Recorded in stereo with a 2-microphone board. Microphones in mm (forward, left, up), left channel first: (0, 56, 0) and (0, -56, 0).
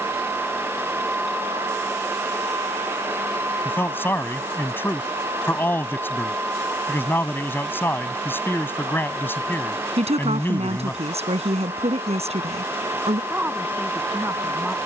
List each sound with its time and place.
3.6 s a man speaking: 20° left (ahead or behind)
10.0 s a woman speaking: 70° right (ahead or behind)
13.3 s a woman speaking: 15° right (ahead or behind)